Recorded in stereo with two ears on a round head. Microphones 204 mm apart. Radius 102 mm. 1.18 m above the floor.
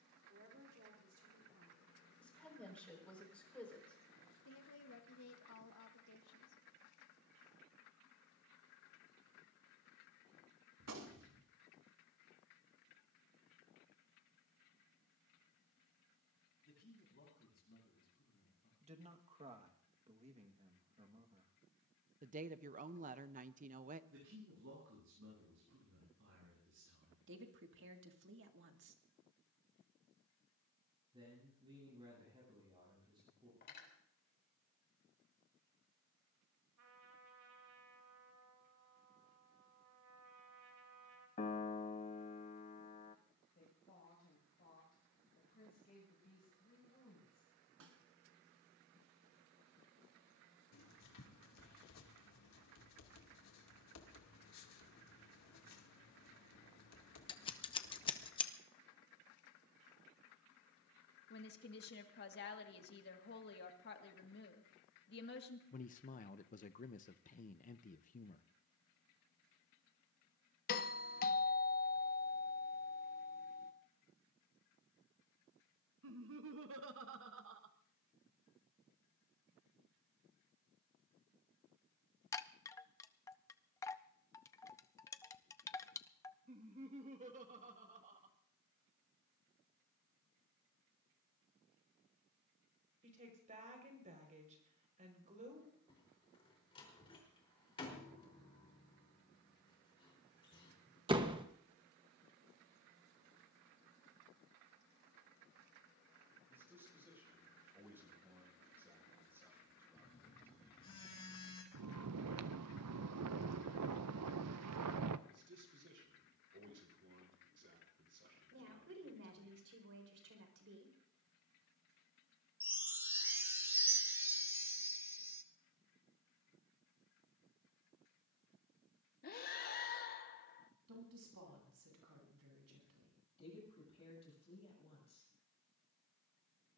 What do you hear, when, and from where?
0.3 s a woman speaking: 50° right (ahead or behind), 3 m; by 2.1 s 60° right (ahead or behind), 5.5 m
2.2 s a woman speaking: 5° left (ahead or behind), 5 m
4.5 s a woman speaking: 70° left (ahead or behind), 1.2 m
10.8 s a gunshot: 80° right, 3 m
16.6 s a man speaking: 45° left (ahead or behind), 9 m
18.8 s a man speaking: 30° right (ahead or behind), 1.5 m
22.2 s a woman speaking: 35° right (ahead or behind), 0.7 m
24.1 s a man speaking: 60° right (ahead or behind), 10 m
27.3 s a woman speaking: 55° right (ahead or behind), 2 m
31.1 s a man speaking: 20° right (ahead or behind), 9 m
33.6 s cutlery clinking: 45° left (ahead or behind), 3 m
36.8 s a trumpet: 85° right, 6 m
41.4 s a piano: 30° left (ahead or behind), 0.8 m
43.5 s a woman speaking: 40° left (ahead or behind), 6 m
47.8 s a snare drum: 60° right (ahead or behind), 2 m
50.7 s writing: 85° left, 2.5 m
57.3 s scissors: 25° left (ahead or behind), 0.9 m
61.3 s a woman speaking: 50° left (ahead or behind), 1.8 m
65.7 s a man speaking: 35° left (ahead or behind), 0.6 m
70.7 s a doorbell: 40° left (ahead or behind), 0.9 m
76.0 s laughter: 60° right (ahead or behind), 1.1 m
82.3 s a chime: 15° left (ahead or behind), 0.6 m
86.5 s laughter: 35° right (ahead or behind), 2.0 m
93.0 s a woman speaking: 35° right (ahead or behind), 5 m
95.9 s a door slam: 25° left (ahead or behind), 4 m
101.1 s a door slam: 20° right (ahead or behind), 1.0 m
106.5 s a man speaking: 10° right (ahead or behind), 6.5 m
110.0 s a phone buzzing: 25° left (ahead or behind), 3 m
111.7 s snoring: 75° right (ahead or behind), 0.5 m
115.3 s a man speaking: 50° right (ahead or behind), 4 m
118.5 s a woman speaking: 60° right (ahead or behind), 5 m
122.6 s a chime: 10° right (ahead or behind), 0.7 m
129.2 s breathing: 40° left (ahead or behind), 0.7 m
130.9 s a woman speaking: 80° right, 8.5 m
133.4 s a woman speaking: 25° left (ahead or behind), 8 m